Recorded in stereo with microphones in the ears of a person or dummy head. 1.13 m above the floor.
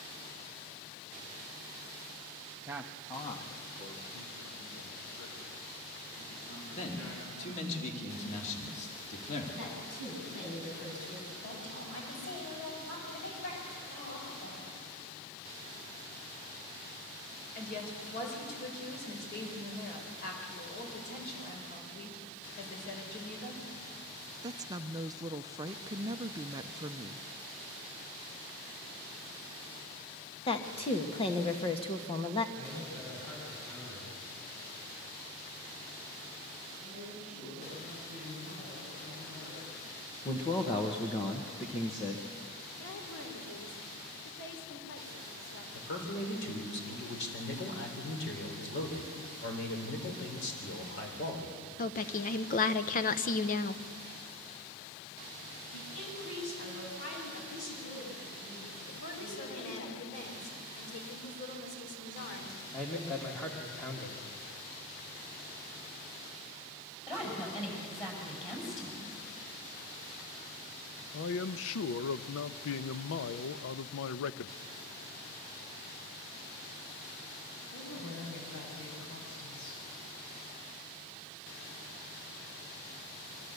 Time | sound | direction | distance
2.7 | a man speaking | 15° right (ahead or behind) | 1.0 m
6.7 | a man speaking | 40° left (ahead or behind) | 2.5 m
9.6 | a woman speaking | 70° left (ahead or behind) | 7.5 m
11.4 | a woman speaking | 65° left (ahead or behind) | 7.5 m
17.6 | a woman speaking | 60° left (ahead or behind) | 5 m
24.4 | a woman speaking | 20° right (ahead or behind) | 0.5 m
30.5 | a woman speaking | 30° left (ahead or behind) | 1.3 m
32.5 | a man speaking | 15° left (ahead or behind) | 6.5 m
36.8 | a man speaking | 70° left (ahead or behind) | 9 m
40.2 | a man speaking | 25° left (ahead or behind) | 1.3 m
42.8 | a woman speaking | 70° left (ahead or behind) | 4 m
45.7 | a man speaking | 70° left (ahead or behind) | 4 m
51.8 | a woman speaking | 40° left (ahead or behind) | 0.7 m
55.7 | a woman speaking | 75° left (ahead or behind) | 7 m
58.9 | a woman speaking | 60° left (ahead or behind) | 4.5 m
62.7 | a man speaking | 15° left (ahead or behind) | 1.8 m
67.0 | a woman speaking | 25° left (ahead or behind) | 8 m
71.1 | a man speaking | 80° left | 0.7 m
77.7 | a woman speaking | 80° left | 6.5 m